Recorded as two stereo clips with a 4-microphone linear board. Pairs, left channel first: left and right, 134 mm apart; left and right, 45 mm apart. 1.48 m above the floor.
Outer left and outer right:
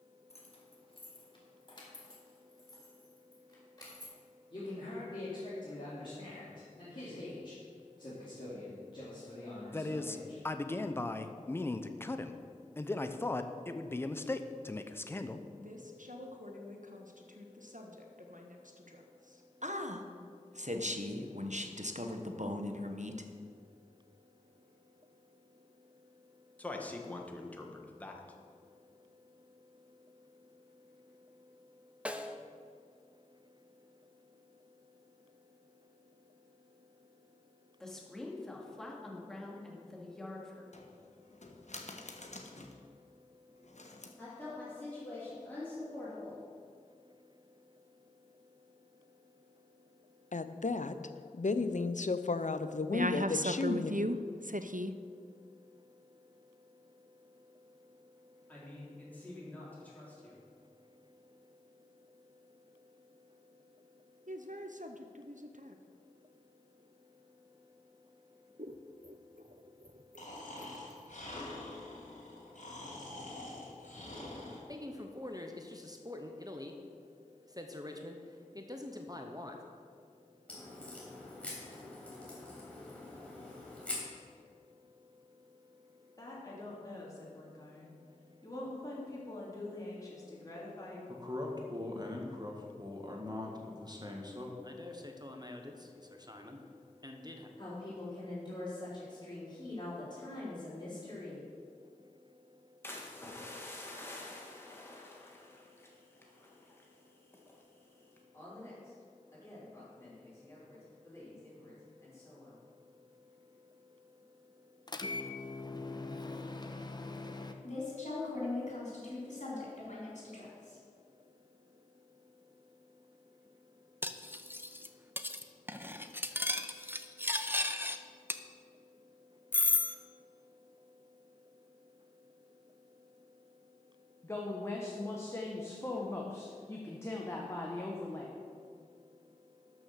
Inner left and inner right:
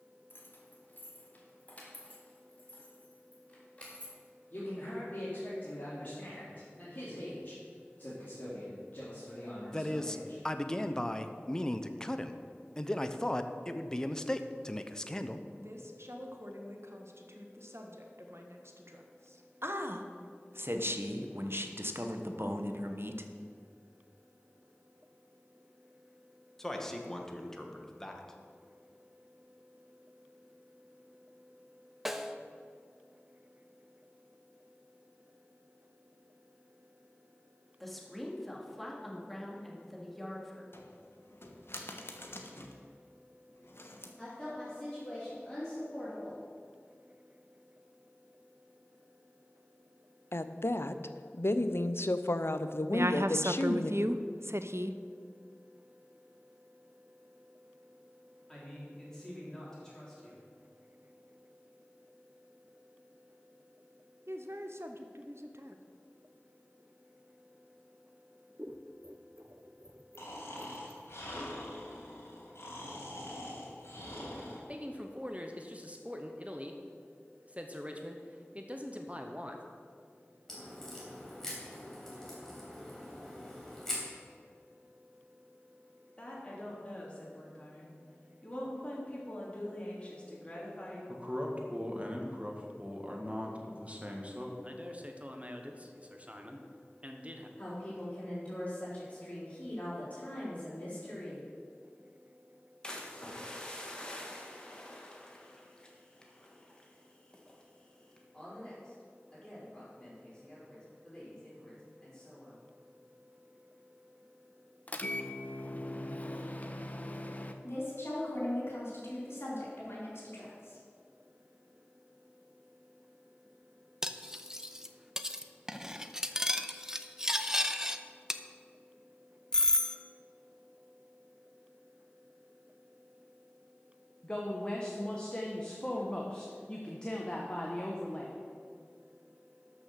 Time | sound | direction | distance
0.3 | keys jangling | 50° left (ahead or behind) | 1.5 m
4.5 | a man speaking | 35° left (ahead or behind) | 3 m
9.7 | a man speaking | 15° left (ahead or behind) | 0.7 m
15.6 | a woman speaking | 75° right (ahead or behind) | 1.4 m
19.6 | a man speaking | 60° right (ahead or behind) | 1.0 m
26.6 | a man speaking | 10° left (ahead or behind) | 1.3 m
32.0 | a snare drum | 10° right (ahead or behind) | 0.7 m
37.8 | a woman speaking | 5° left (ahead or behind) | 2 m
40.7 | a cupboard door | 60° left (ahead or behind) | 1.2 m
44.2 | a woman speaking | 15° left (ahead or behind) | 3 m
50.3 | a woman speaking | 65° left (ahead or behind) | 0.6 m
52.9 | a woman speaking | 80° right | 0.5 m
58.5 | a man speaking | 10° left (ahead or behind) | 4 m
64.3 | a man speaking | 70° right (ahead or behind) | 0.6 m
68.6 | scissors | 85° right | 0.6 m
70.2 | snoring | 70° left (ahead or behind) | 3 m
74.7 | a man speaking | 30° right (ahead or behind) | 0.8 m
80.5 | a crack | 10° left (ahead or behind) | 3 m
86.2 | a woman speaking | 25° left (ahead or behind) | 3 m
91.1 | a man speaking | 30° right (ahead or behind) | 1.7 m
94.6 | a man speaking | 30° right (ahead or behind) | 1.2 m
97.6 | a woman speaking | 35° left (ahead or behind) | 4 m
102.8 | a splash | 20° left (ahead or behind) | 1.6 m
108.3 | a woman speaking | 20° left (ahead or behind) | 5 m
114.9 | a microwave | 35° left (ahead or behind) | 0.7 m
117.6 | a woman speaking | 65° left (ahead or behind) | 4.5 m
124.0 | cutlery clinking | 15° right (ahead or behind) | 0.5 m
129.5 | a doorbell | 15° left (ahead or behind) | 0.6 m
134.2 | a woman speaking | 20° left (ahead or behind) | 1.3 m